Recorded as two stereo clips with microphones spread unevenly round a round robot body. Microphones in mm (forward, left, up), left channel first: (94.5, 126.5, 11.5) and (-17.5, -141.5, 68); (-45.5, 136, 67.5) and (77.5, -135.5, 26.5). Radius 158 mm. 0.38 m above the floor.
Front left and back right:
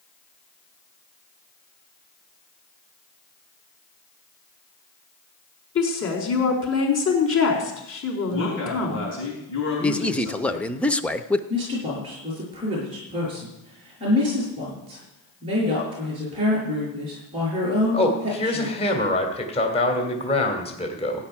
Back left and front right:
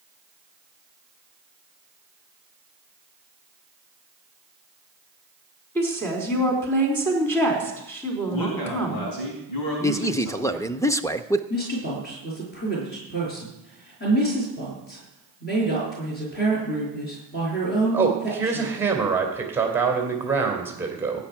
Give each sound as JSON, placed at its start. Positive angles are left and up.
{"t": 5.8, "sound": "a woman speaking", "azimuth_deg": 30, "distance_m": 4.5}
{"t": 8.3, "sound": "a woman speaking", "azimuth_deg": 110, "distance_m": 4.5}
{"t": 9.8, "sound": "a man speaking", "azimuth_deg": 30, "distance_m": 0.8}
{"t": 11.5, "sound": "a woman speaking", "azimuth_deg": 175, "distance_m": 7.0}
{"t": 17.9, "sound": "a man speaking", "azimuth_deg": 10, "distance_m": 2.5}